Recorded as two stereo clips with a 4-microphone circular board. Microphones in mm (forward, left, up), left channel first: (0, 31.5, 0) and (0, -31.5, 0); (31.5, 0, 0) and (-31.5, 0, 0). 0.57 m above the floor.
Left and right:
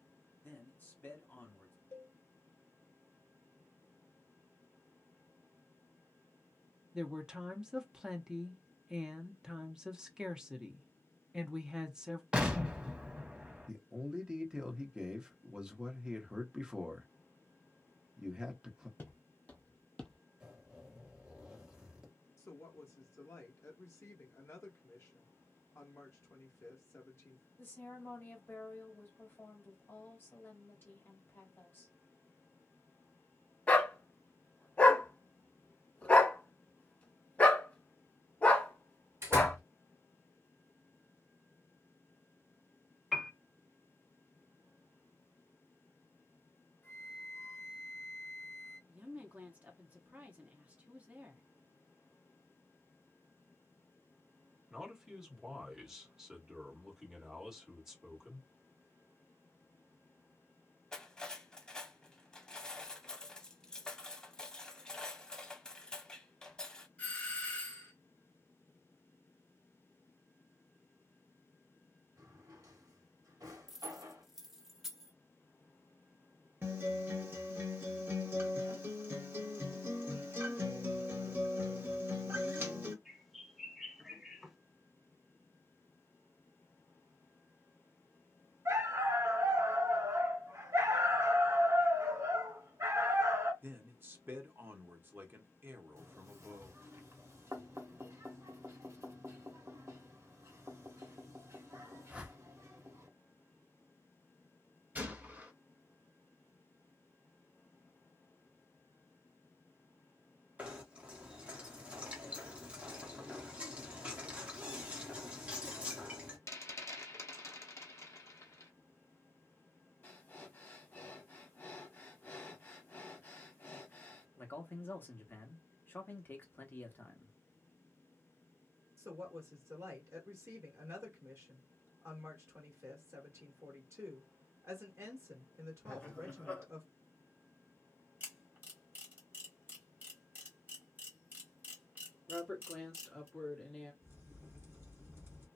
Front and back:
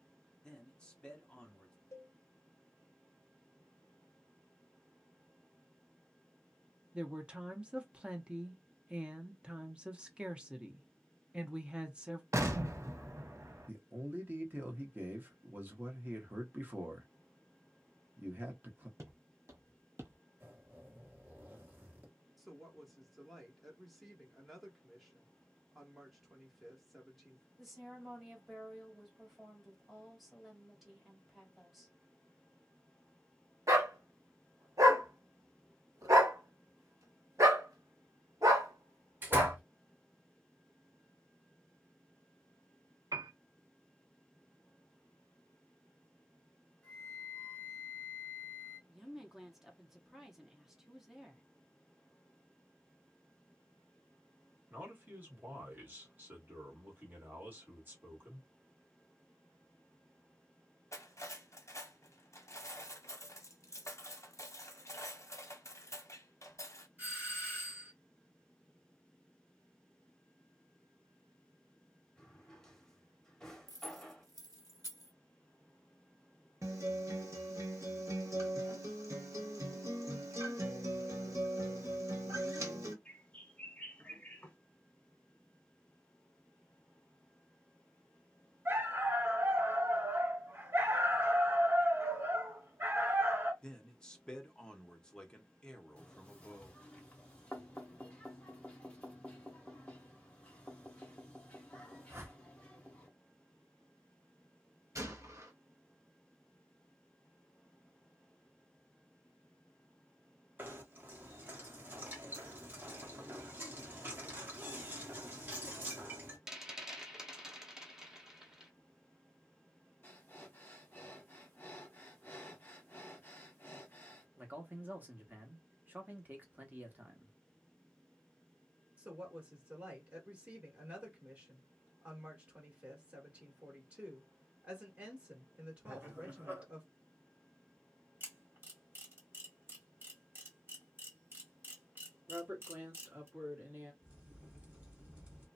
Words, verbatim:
then sped onwards. There were times of plenty and times of scarcity, and we had several... The only detail he gave was what he had heard before. You had to... So what was his delight at receiving another commission on March twenty-fifth, seventeen... The ceremony of burial was performed with all solemnity and pathos. The young man glanced up in surprise and asked who was there. Not if he is wise, said Durham, looking at Alice, who had spoken. Then it sped onwards like an arrow from a bow. Like all things else in Japan, shopping takes plenty of time. So what was his delight at receiving another commission on March twenty-fifth, seventeen forty-two, as an ensign in the twelfth Regiment of... Robert glanced upward and asked...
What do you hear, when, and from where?
0.4 s a man speaking: 65° left, 1.2 m
1.9 s a cowbell: 40° left, 0.6 m
6.9 s a woman speaking: 145° right, 0.6 m
12.3 s an explosion: 160° right, 0.6 m
13.7 s a man speaking: 155° right, 0.7 m
19.0 s footsteps: 145° left, 1.4 m; by 20.2 s 175° left, 0.6 m
20.4 s a zipper: 155° right, 1.0 m
22.4 s a woman speaking: 90° left, 0.9 m
27.6 s a woman speaking: 95° left, 1.4 m
33.7 s a dog barking: 155° left, 0.8 m
39.2 s a door slam: 125° right, 1.7 m
43.1 s a piano: straight behind, 0.7 m
46.8 s a flute: 65° left, 1.3 m
48.9 s a woman speaking: 105° right, 0.6 m
54.7 s a man speaking: 165° right, 1.4 m
60.9 s cutlery clinking: 15° left, 0.7 m
67.0 s a doorbell: 140° left, 2 m
72.2 s a drawer: 80° right, 0.9 m
73.7 s keys jangling: 175° right, 1.0 m
76.6 s a guitar: 145° right, 0.9 m
83.0 s a bird: 5° right, 0.7 m
88.7 s a dog barking: 125° right, 1.5 m
93.6 s a man speaking: 70° right, 0.7 m
96.0 s knocking: 70° right, 1.0 m
102.1 s a whoosh: 155° right, 0.7 m
105.0 s a gunshot: 150° right, 1.2 m
110.6 s knocking: 145° right, 1.1 m
116.5 s a rattle: 100° left, 0.8 m
120.0 s breathing: 45° left, 0.9 m
124.4 s a man speaking: 130° left, 0.9 m
129.0 s a woman speaking: 120° right, 1.4 m
135.8 s laughter: 145° left, 1.7 m
138.2 s a camera shutter: 140° right, 1.6 m
142.3 s a woman speaking: 160° left, 1.2 m
144.0 s a crack: 120° right, 1.7 m